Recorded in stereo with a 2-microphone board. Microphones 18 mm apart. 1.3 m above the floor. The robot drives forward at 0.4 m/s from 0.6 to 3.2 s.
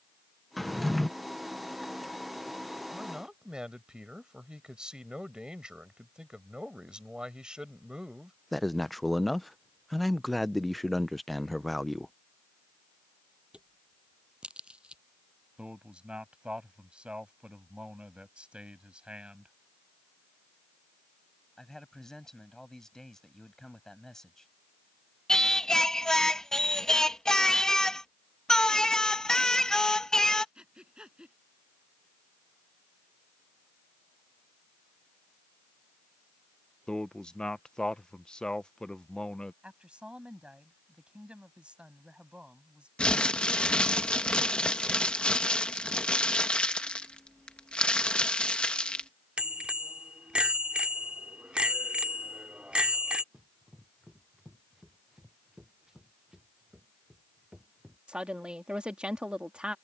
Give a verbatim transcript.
"Why not?" demanded Peter, for he could see no danger and could think of no reason why he shouldn't move. "That is natural enough, and I'm glad that he should understand her value." Though it was not thought of himself, but of Mona, that stayed his hand. "I've had a presentiment all these days that you would come with that message." Though it was not thought of himself, but of Mona. After Solomon died, the kingdom of his son Rehoboam was... Suddenly, there was a gentle little tap.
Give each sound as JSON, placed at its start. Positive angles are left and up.
{"t": 0.6, "sound": "a drawer", "side_deg": 5}
{"t": 2.9, "sound": "a man speaking", "side_deg": -50}
{"t": 8.5, "sound": "a man speaking", "side_deg": 5}
{"t": 13.5, "sound": "a crack", "side_deg": -80}
{"t": 15.6, "sound": "a man speaking", "side_deg": -75}
{"t": 21.6, "sound": "a man speaking", "side_deg": 25}
{"t": 25.3, "sound": "singing", "side_deg": 35}
{"t": 30.6, "sound": "breathing", "side_deg": -60}
{"t": 36.9, "sound": "a man speaking", "side_deg": 55}
{"t": 39.6, "sound": "a woman speaking", "side_deg": -80}
{"t": 43.0, "sound": "crumpling", "side_deg": 85}
{"t": 49.4, "sound": "a bicycle bell", "side_deg": -80}
{"t": 53.3, "sound": "running footsteps", "side_deg": -35}
{"t": 58.1, "sound": "a woman speaking", "side_deg": -70}